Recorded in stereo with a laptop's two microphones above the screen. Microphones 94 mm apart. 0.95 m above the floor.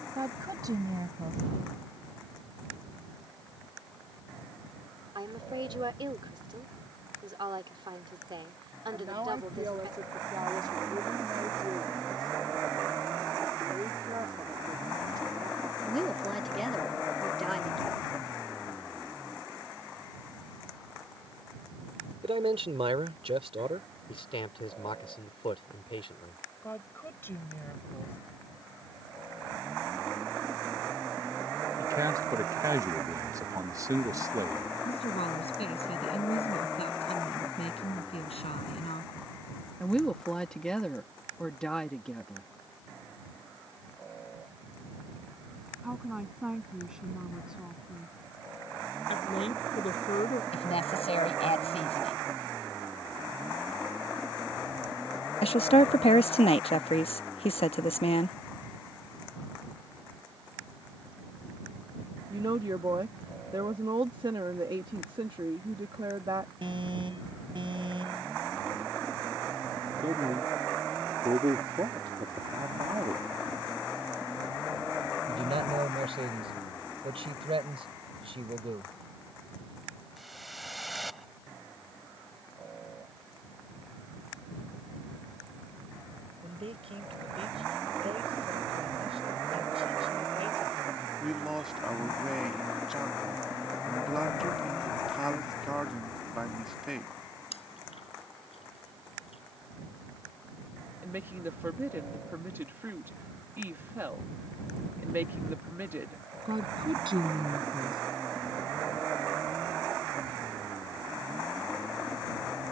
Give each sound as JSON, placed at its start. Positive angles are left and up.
{"t": 0.1, "sound": "a woman speaking", "side_deg": -40}
{"t": 5.2, "sound": "a woman speaking", "side_deg": -55}
{"t": 8.9, "sound": "a woman speaking", "side_deg": -45}
{"t": 15.8, "sound": "a woman speaking", "side_deg": 0}
{"t": 22.2, "sound": "a man speaking", "side_deg": -75}
{"t": 24.1, "sound": "a man speaking", "side_deg": 65}
{"t": 26.6, "sound": "a woman speaking", "side_deg": 25}
{"t": 31.8, "sound": "a man speaking", "side_deg": -35}
{"t": 34.9, "sound": "a woman speaking", "side_deg": 85}
{"t": 39.8, "sound": "a woman speaking", "side_deg": 10}
{"t": 45.8, "sound": "a woman speaking", "side_deg": -10}
{"t": 49.1, "sound": "a woman speaking", "side_deg": 70}
{"t": 50.5, "sound": "a woman speaking", "side_deg": 85}
{"t": 55.4, "sound": "a woman speaking", "side_deg": 80}
{"t": 62.3, "sound": "a woman speaking", "side_deg": -50}
{"t": 66.6, "sound": "an alarm", "side_deg": -55}
{"t": 70.0, "sound": "a man speaking", "side_deg": -50}
{"t": 75.3, "sound": "a man speaking", "side_deg": -70}
{"t": 80.2, "sound": "a whoosh", "side_deg": 0}
{"t": 86.4, "sound": "a man speaking", "side_deg": -80}
{"t": 91.2, "sound": "a man speaking", "side_deg": -5}
{"t": 97.5, "sound": "chewing", "side_deg": 90}
{"t": 101.0, "sound": "a woman speaking", "side_deg": -25}
{"t": 106.5, "sound": "a woman speaking", "side_deg": -55}